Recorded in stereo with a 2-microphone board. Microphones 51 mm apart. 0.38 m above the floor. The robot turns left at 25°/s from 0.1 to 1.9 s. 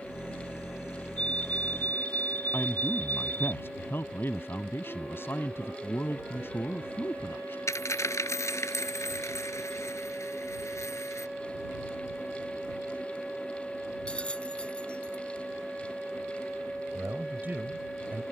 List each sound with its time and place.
1.2 s a fire alarm: 25° left (ahead or behind); by 3.5 s 40° left (ahead or behind)
2.5 s a man speaking: 50° left (ahead or behind)
7.7 s a dropped coin: 75° left (ahead or behind)
14.1 s a bell: 20° left (ahead or behind)
16.9 s a man speaking: 40° right (ahead or behind)